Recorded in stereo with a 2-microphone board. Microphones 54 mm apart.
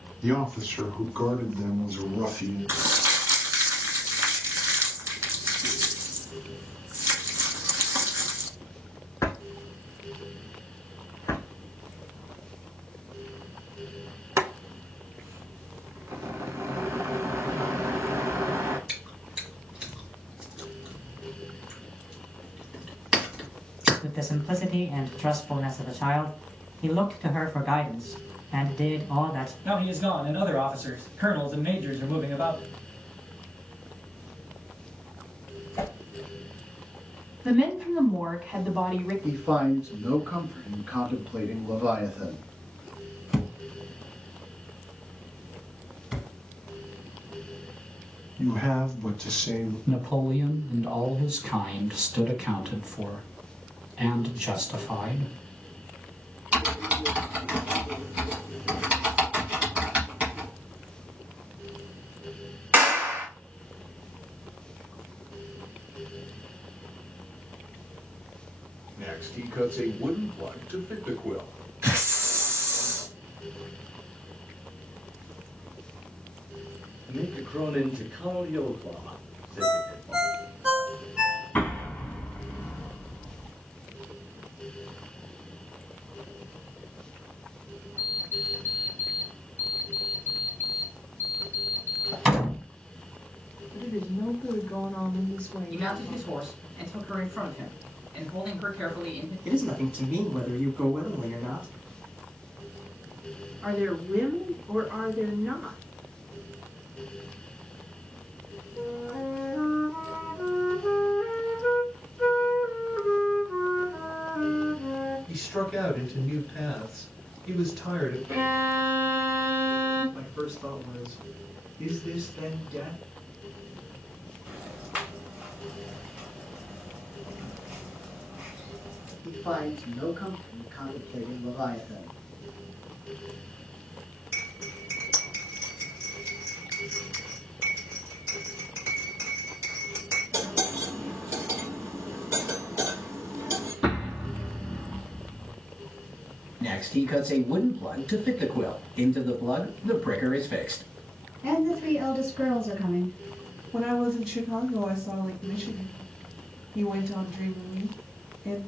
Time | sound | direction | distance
0.2 | a man speaking | 20° right (ahead or behind) | 1.4 m
2.7 | crumpling | 60° right (ahead or behind) | 0.9 m
9.2 | a drawer | 70° left (ahead or behind) | 0.6 m
14.4 | boiling | 65° right (ahead or behind) | 0.5 m
18.9 | chewing | 15° right (ahead or behind) | 1.7 m
24.0 | a man speaking | 5° left (ahead or behind) | 1.0 m
29.6 | a man speaking | 40° right (ahead or behind) | 1.8 m
35.8 | a whoosh | 55° left (ahead or behind) | 0.6 m
37.5 | a woman speaking | 20° right (ahead or behind) | 1.0 m
39.2 | a man speaking | 15° right (ahead or behind) | 1.4 m
43.3 | a thud | 5° right (ahead or behind) | 0.6 m
48.4 | a man speaking | 15° left (ahead or behind) | 1.0 m
49.9 | a man speaking | 10° right (ahead or behind) | 1.0 m
56.5 | typing on a keyboard | 25° right (ahead or behind) | 1.2 m
62.7 | a clap | 40° right (ahead or behind) | 1.5 m
69.0 | a man speaking | 45° right (ahead or behind) | 1.9 m
71.8 | a hiss | 45° right (ahead or behind) | 1.9 m
77.1 | a man speaking | 25° right (ahead or behind) | 1.5 m
79.6 | a ringtone | 20° right (ahead or behind) | 1.4 m
81.5 | an explosion | 25° left (ahead or behind) | 1.6 m
88.0 | an alarm clock | 45° left (ahead or behind) | 0.9 m
92.2 | a door slam | 10° right (ahead or behind) | 0.9 m
93.7 | a woman speaking | 25° left (ahead or behind) | 1.2 m
95.7 | a man speaking | 15° right (ahead or behind) | 2 m
99.5 | a man speaking | 20° right (ahead or behind) | 1.7 m
103.6 | a woman speaking | 25° right (ahead or behind) | 1.7 m
108.8 | a flute | centre (ahead or behind) | 0.9 m
115.3 | a man speaking | centre (ahead or behind) | 1.9 m
118.3 | a violin | 55° right (ahead or behind) | 1.1 m
120.2 | a man speaking | 20° right (ahead or behind) | 2 m
124.5 | ticking | 20° right (ahead or behind) | 1.9 m
129.2 | a man speaking | 5° left (ahead or behind) | 1.6 m
134.3 | cutlery clinking | 55° right (ahead or behind) | 1.7 m
140.3 | cutlery clinking | 65° right (ahead or behind) | 1.5 m
143.8 | an explosion | 15° right (ahead or behind) | 1.2 m
146.6 | a man speaking | 10° left (ahead or behind) | 1.2 m
151.4 | a woman speaking | 50° right (ahead or behind) | 2.5 m
153.7 | a woman speaking | 10° right (ahead or behind) | 1.5 m